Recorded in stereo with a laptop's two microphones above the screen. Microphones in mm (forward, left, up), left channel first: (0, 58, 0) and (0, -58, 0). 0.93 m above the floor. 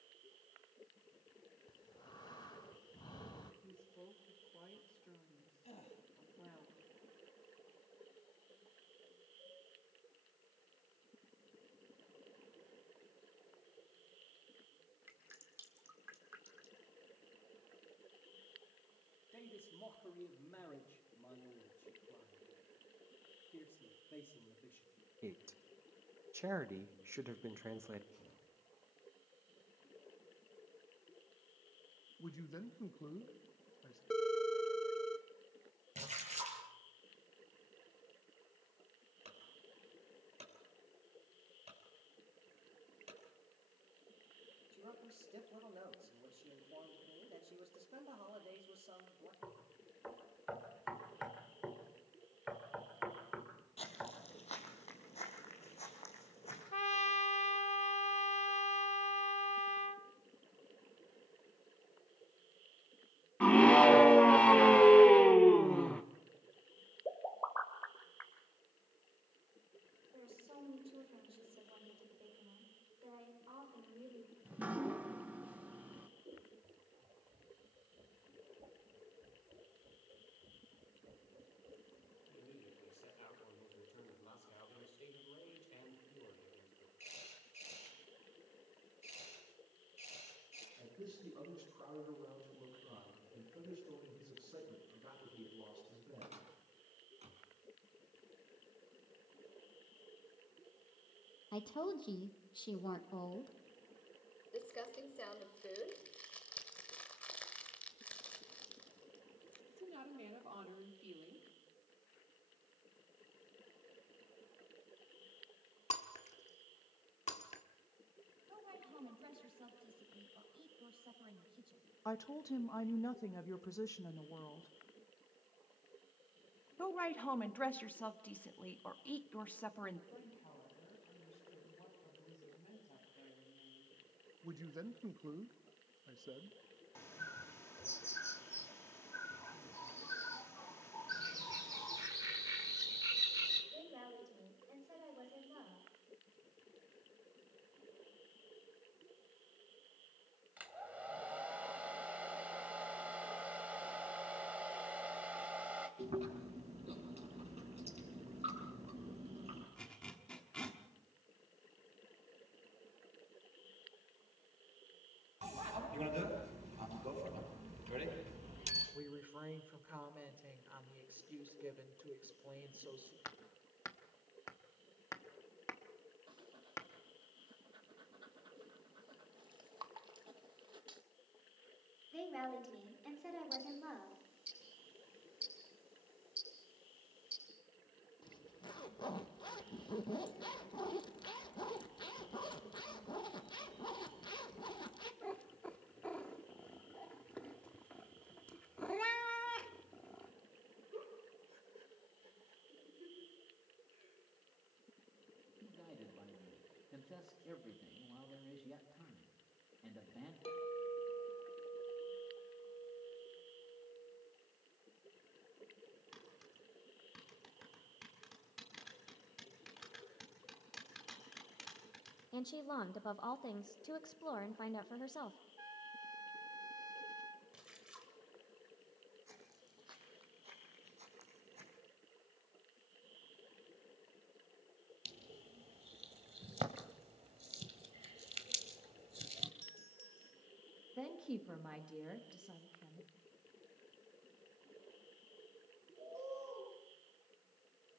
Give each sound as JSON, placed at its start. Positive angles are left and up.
{"t": 1.7, "sound": "breathing", "side_deg": 40, "distance_m": 1.1}
{"t": 3.6, "sound": "a woman speaking", "side_deg": 10, "distance_m": 3.5}
{"t": 5.6, "sound": "a gasp", "side_deg": 75, "distance_m": 2.5}
{"t": 9.4, "sound": "a cowbell", "side_deg": -20, "distance_m": 8.5}
{"t": 15.1, "sound": "dripping", "side_deg": -20, "distance_m": 2.0}
{"t": 19.3, "sound": "a man speaking", "side_deg": 20, "distance_m": 1.4}
{"t": 25.2, "sound": "a man speaking", "side_deg": -25, "distance_m": 0.7}
{"t": 28.1, "sound": "a gunshot", "side_deg": 85, "distance_m": 6.5}
{"t": 32.2, "sound": "a man speaking", "side_deg": 30, "distance_m": 0.9}
{"t": 34.1, "sound": "a phone ringing", "side_deg": 5, "distance_m": 0.6}
{"t": 36.0, "sound": "a splash", "side_deg": -80, "distance_m": 5.0}
{"t": 39.2, "sound": "a clunk", "side_deg": -75, "distance_m": 4.0}
{"t": 44.7, "sound": "a man speaking", "side_deg": -60, "distance_m": 2.5}
{"t": 49.4, "sound": "knocking", "side_deg": 0, "distance_m": 1.9}
{"t": 53.8, "sound": "footsteps", "side_deg": 65, "distance_m": 1.9}
{"t": 56.7, "sound": "a trumpet", "side_deg": 80, "distance_m": 0.7}
{"t": 63.4, "sound": "a scream", "side_deg": 10, "distance_m": 0.8}
{"t": 67.0, "sound": "a pop", "side_deg": 20, "distance_m": 2.5}
{"t": 70.1, "sound": "a woman speaking", "side_deg": -60, "distance_m": 4.0}
{"t": 74.5, "sound": "dripping", "side_deg": -15, "distance_m": 0.6}
{"t": 76.2, "sound": "scissors", "side_deg": -60, "distance_m": 1.9}
{"t": 82.3, "sound": "a man speaking", "side_deg": 75, "distance_m": 4.0}
{"t": 87.0, "sound": "a camera shutter", "side_deg": 85, "distance_m": 6.5}
{"t": 90.8, "sound": "a man speaking", "side_deg": -40, "distance_m": 8.0}
{"t": 96.2, "sound": "a cupboard door", "side_deg": -80, "distance_m": 3.5}
{"t": 101.5, "sound": "a woman speaking", "side_deg": 40, "distance_m": 1.0}
{"t": 104.5, "sound": "crumpling", "side_deg": 15, "distance_m": 1.2}
{"t": 109.7, "sound": "a woman speaking", "side_deg": -65, "distance_m": 2.5}
{"t": 115.9, "sound": "breaking glass", "side_deg": 80, "distance_m": 1.3}
{"t": 118.5, "sound": "a woman speaking", "side_deg": -50, "distance_m": 6.0}
{"t": 122.0, "sound": "a woman speaking", "side_deg": 30, "distance_m": 0.5}
{"t": 126.8, "sound": "a woman speaking", "side_deg": 15, "distance_m": 1.3}
{"t": 130.1, "sound": "a woman speaking", "side_deg": 80, "distance_m": 6.5}
{"t": 134.4, "sound": "a man speaking", "side_deg": -35, "distance_m": 0.9}
{"t": 136.9, "sound": "a bird", "side_deg": 20, "distance_m": 0.8}
{"t": 141.1, "sound": "a bird", "side_deg": -30, "distance_m": 2.5}
{"t": 143.7, "sound": "a woman speaking", "side_deg": -30, "distance_m": 3.5}
{"t": 150.6, "sound": "a hair dryer", "side_deg": -15, "distance_m": 2.0}
{"t": 156.0, "sound": "chewing", "side_deg": -75, "distance_m": 6.5}
{"t": 159.8, "sound": "a zipper", "side_deg": 10, "distance_m": 1.2}
{"t": 165.4, "sound": "a bicycle bell", "side_deg": -90, "distance_m": 7.0}
{"t": 168.9, "sound": "a woman speaking", "side_deg": -15, "distance_m": 2.5}
{"t": 173.2, "sound": "hammering", "side_deg": 25, "distance_m": 1.1}
{"t": 176.3, "sound": "breathing", "side_deg": -45, "distance_m": 0.8}
{"t": 182.1, "sound": "a woman speaking", "side_deg": -5, "distance_m": 2.5}
{"t": 183.5, "sound": "ticking", "side_deg": -55, "distance_m": 4.5}
{"t": 188.2, "sound": "a zipper", "side_deg": 40, "distance_m": 0.9}
{"t": 195.2, "sound": "a cat meowing", "side_deg": 10, "distance_m": 1.1}
{"t": 200.9, "sound": "a giggle", "side_deg": -70, "distance_m": 4.0}
{"t": 205.6, "sound": "a man speaking", "side_deg": -5, "distance_m": 1.3}
{"t": 210.4, "sound": "a clink", "side_deg": 55, "distance_m": 1.6}
{"t": 216.1, "sound": "tapping", "side_deg": 0, "distance_m": 3.0}
{"t": 222.3, "sound": "a woman speaking", "side_deg": 35, "distance_m": 0.9}
{"t": 225.6, "sound": "a trumpet", "side_deg": -35, "distance_m": 1.1}
{"t": 227.5, "sound": "a splash", "side_deg": -5, "distance_m": 1.9}
{"t": 229.3, "sound": "footsteps", "side_deg": -25, "distance_m": 3.0}
{"t": 235.1, "sound": "crushing", "side_deg": -70, "distance_m": 1.4}
{"t": 239.6, "sound": "a doorbell", "side_deg": 65, "distance_m": 4.5}
{"t": 241.0, "sound": "a woman speaking", "side_deg": -10, "distance_m": 1.2}
{"t": 246.0, "sound": "a bird", "side_deg": -25, "distance_m": 7.0}